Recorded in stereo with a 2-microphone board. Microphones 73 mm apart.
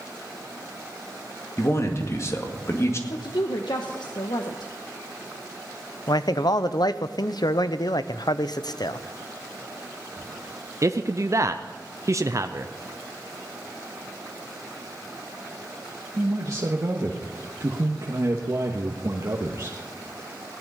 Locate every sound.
1.6 s a man speaking: 40° left (ahead or behind), 1.9 m
3.1 s a woman speaking: 75° left (ahead or behind), 1.0 m
6.1 s a man speaking: 65° left (ahead or behind), 0.6 m
10.8 s a man speaking: 45° right (ahead or behind), 0.6 m
16.2 s a man speaking: 45° right (ahead or behind), 1.3 m